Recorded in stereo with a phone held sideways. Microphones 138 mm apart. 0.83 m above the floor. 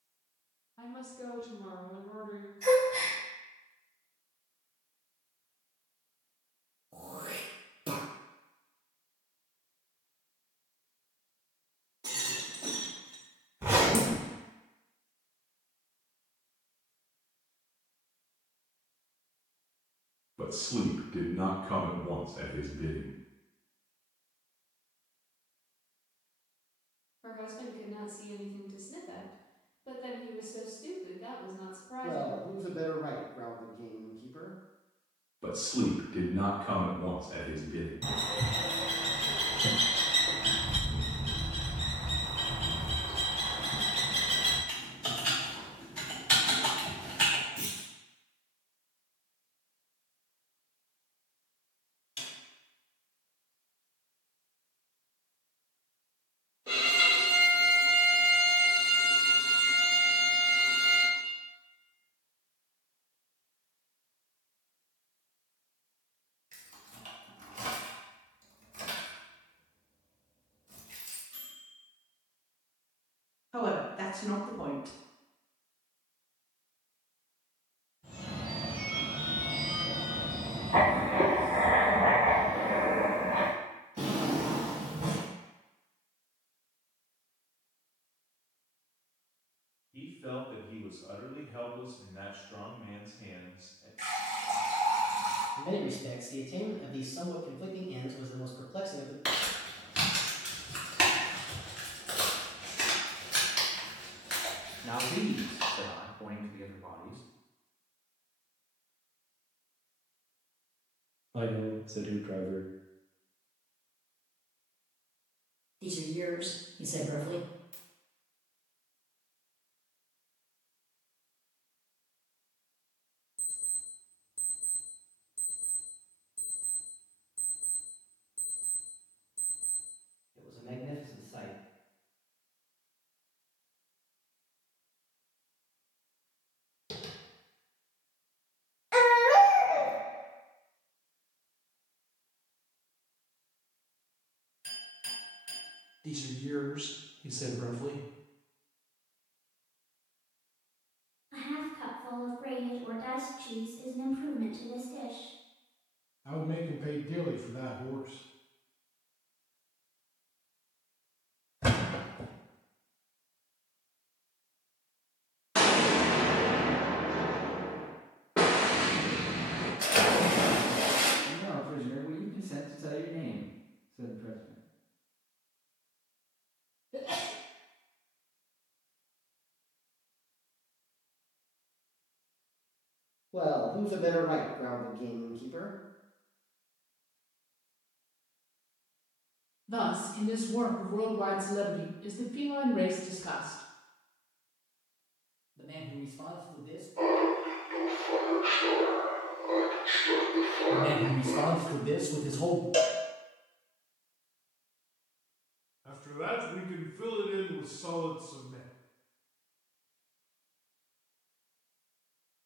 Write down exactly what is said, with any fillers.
I must go tomorrow in order. But sleep did not come at once at his bidding. Her husband could not see anything to sniff at, but then he was so stupid that was not surprising. Well, who's a better right, growled the gamekeeper. But sleep did not come at once at his bidding. However, that's not the point. He felt that he was utterly helpless in that strong man's hands. In many respects, the attainment of these somewhat conflicting ends was the most perplexing of the... Now these, said I, pointing to the other bodies. I know, said Hoopdriver. These are yours, he said gruffly. It was a magnificent sight. These are yours, he said roughly. A half-cupful of grated or diced cheese is an improvement to this dish. I would make him pay dearly for that horse. Now, prisoner, will you consent to tell your name? Said the president. Well, who's a better right, growled the gamekeeper. Thus, in this work of worldwide celebrity, is the feline race discussed. The man who responds to this... The man who responds to this with his whole... After that, we can fill it in with solid cement.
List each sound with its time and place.
0.8 s a woman speaking: 25° left (ahead or behind), 0.8 m; by 2.5 s 15° left (ahead or behind), 0.8 m
2.6 s a gasp: 60° right (ahead or behind), 1.7 m
6.9 s throat clearing: 40° right (ahead or behind), 0.6 m
12.0 s a rattle: 30° right (ahead or behind), 0.5 m
13.6 s a zipper: 15° right (ahead or behind), 0.7 m
20.4 s a man speaking: 15° right (ahead or behind), 1.7 m
27.2 s a woman speaking: 35° left (ahead or behind), 0.9 m
32.0 s a man speaking: 25° left (ahead or behind), 0.7 m
35.4 s a man speaking: 35° right (ahead or behind), 1.1 m
38.0 s a bird: 45° right (ahead or behind), 0.6 m
44.7 s typing on a keyboard: 5° left (ahead or behind), 0.9 m
47.6 s a clunk: 30° right (ahead or behind), 1.4 m
52.2 s a snare drum: 45° left (ahead or behind), 0.5 m
56.7 s a violin: 20° right (ahead or behind), 1.3 m
66.5 s keys jangling: 65° right (ahead or behind), 0.6 m
71.3 s a microwave: 50° right (ahead or behind), 1.4 m
73.5 s a woman speaking: centre (ahead or behind), 0.9 m
78.0 s a phone ringing: 85° right, 1.3 m
80.7 s writing: 70° right (ahead or behind), 1.5 m
84.0 s a drawer: 65° right (ahead or behind), 1.3 m
89.9 s a man speaking: 15° right (ahead or behind), 1.2 m
94.0 s a running tap: 55° right (ahead or behind), 0.7 m
95.6 s a man speaking: 45° left (ahead or behind), 1.1 m
99.2 s crumpling: 5° right (ahead or behind), 1.3 m
104.8 s a man speaking: 15° right (ahead or behind), 0.7 m
111.3 s a man speaking: 50° right (ahead or behind), 0.6 m
115.8 s a woman speaking: 45° right (ahead or behind), 0.8 m
117.7 s a ringtone: 70° right (ahead or behind), 1.5 m
123.4 s an alarm clock: 15° right (ahead or behind), 0.7 m
130.3 s a man speaking: 65° right (ahead or behind), 1.7 m
136.9 s tapping: 65° left (ahead or behind), 0.5 m
138.9 s a baby crying: 5° left (ahead or behind), 0.8 m
144.6 s a clink: 70° right (ahead or behind), 1.7 m
146.0 s a woman speaking: 5° right (ahead or behind), 0.7 m
151.3 s a woman speaking: 70° right (ahead or behind), 1.7 m
156.2 s a man speaking: 20° left (ahead or behind), 0.8 m
161.6 s a thud: 20° right (ahead or behind), 1.5 m
165.6 s an explosion: 5° left (ahead or behind), 1.0 m
169.8 s a splash: 90° left, 0.5 m
171.2 s a man speaking: 15° right (ahead or behind), 1.8 m
176.9 s a sneeze: 65° right (ahead or behind), 1.0 m
183.3 s a man speaking: 50° left (ahead or behind), 0.6 m
189.7 s a woman speaking: 35° left (ahead or behind), 0.7 m
195.6 s a man speaking: 30° right (ahead or behind), 1.0 m
197.0 s laughter: 55° right (ahead or behind), 1.7 m
200.7 s a man speaking: 5° left (ahead or behind), 0.8 m
202.7 s a cowbell: 60° left (ahead or behind), 0.6 m
205.8 s a man speaking: 5° right (ahead or behind), 0.9 m